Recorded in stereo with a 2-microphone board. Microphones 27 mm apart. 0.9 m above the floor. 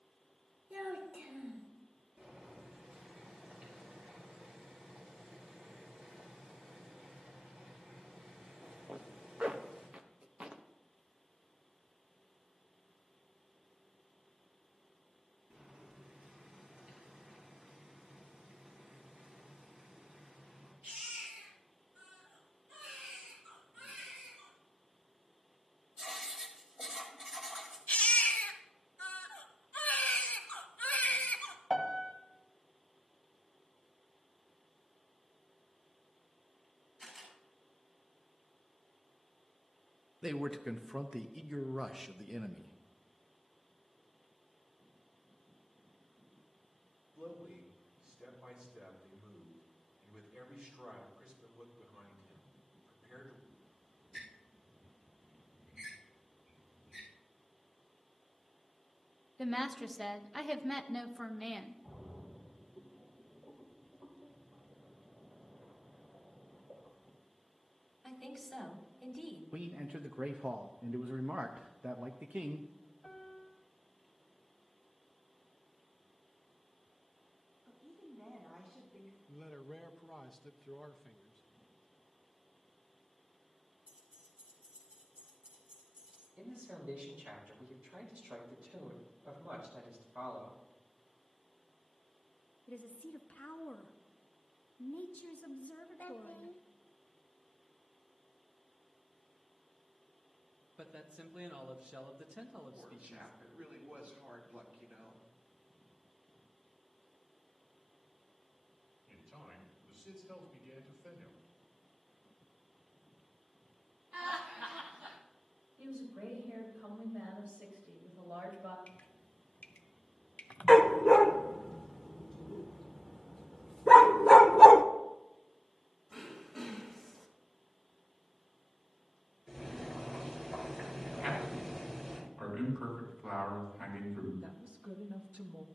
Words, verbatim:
They were to confront the eager rush of the enemy. Slowly, step by step, they moved, and with every stride, Crispin looked behind him, prepared to... The master said, "I have met no firm man." I think so, indeed. Queen entered the great hall, and it was remarked that, like the king, but even then, I should think we let a rare prize slip through our fingers. In this foundation chapter, we have tried to strike the tone of much that is to follow. It is a seat of power, nature's observatory. But that's simply an olive shell of the tent olive Poor species. Chap, it really was hard luck, you know. In time, the Cid's health began to fail. He was a gray-haired, comely man of sixty with a large body. Imperfect flowers hanging from... That was good enough to mold.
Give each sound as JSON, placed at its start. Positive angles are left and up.
{"t": 0.7, "sound": "a child speaking", "side_deg": -55, "distance_m": 2.0}
{"t": 2.2, "sound": "boiling", "side_deg": -50, "distance_m": 4.5}
{"t": 8.9, "sound": "a zipper", "side_deg": -45, "distance_m": 0.8}
{"t": 15.5, "sound": "boiling", "side_deg": -40, "distance_m": 4.0}
{"t": 20.8, "sound": "a baby crying", "side_deg": -70, "distance_m": 5.5}
{"t": 26.0, "sound": "writing", "side_deg": -25, "distance_m": 2.5}
{"t": 27.9, "sound": "a baby crying", "side_deg": 60, "distance_m": 1.2}
{"t": 31.7, "sound": "a piano", "side_deg": -25, "distance_m": 1.3}
{"t": 37.0, "sound": "a camera shutter", "side_deg": -25, "distance_m": 5.5}
{"t": 40.2, "sound": "a man speaking", "side_deg": -15, "distance_m": 0.6}
{"t": 47.1, "sound": "a man speaking", "side_deg": -40, "distance_m": 4.0}
{"t": 53.5, "sound": "a squeak", "side_deg": -40, "distance_m": 7.0}
{"t": 59.4, "sound": "a woman speaking", "side_deg": 0, "distance_m": 0.7}
{"t": 61.8, "sound": "a splash", "side_deg": -85, "distance_m": 2.5}
{"t": 68.0, "sound": "a woman speaking", "side_deg": 0, "distance_m": 1.9}
{"t": 69.5, "sound": "a man speaking", "side_deg": -45, "distance_m": 0.5}
{"t": 73.0, "sound": "a piano", "side_deg": 45, "distance_m": 1.8}
{"t": 77.7, "sound": "a woman speaking", "side_deg": -30, "distance_m": 2.0}
{"t": 79.3, "sound": "a man speaking", "side_deg": 15, "distance_m": 0.6}
{"t": 83.9, "sound": "keys jangling", "side_deg": -45, "distance_m": 3.5}
{"t": 86.4, "sound": "a man speaking", "side_deg": -60, "distance_m": 4.5}
{"t": 92.7, "sound": "a woman speaking", "side_deg": 60, "distance_m": 0.9}
{"t": 96.0, "sound": "a child speaking", "side_deg": 75, "distance_m": 0.6}
{"t": 100.8, "sound": "a man speaking", "side_deg": -40, "distance_m": 1.0}
{"t": 102.7, "sound": "a woman speaking", "side_deg": -65, "distance_m": 2.5}
{"t": 109.1, "sound": "a man speaking", "side_deg": -25, "distance_m": 3.0}
{"t": 114.1, "sound": "laughter", "side_deg": -55, "distance_m": 2.0}
{"t": 115.8, "sound": "a woman speaking", "side_deg": -75, "distance_m": 4.0}
{"t": 118.9, "sound": "dripping", "side_deg": 55, "distance_m": 0.9}
{"t": 120.7, "sound": "a dog barking", "side_deg": 20, "distance_m": 0.5}
{"t": 126.1, "sound": "throat clearing", "side_deg": 0, "distance_m": 1.9}
{"t": 129.5, "sound": "boiling", "side_deg": -35, "distance_m": 6.0}
{"t": 131.2, "sound": "a man speaking", "side_deg": -35, "distance_m": 6.0}
{"t": 134.4, "sound": "a woman speaking", "side_deg": -45, "distance_m": 1.1}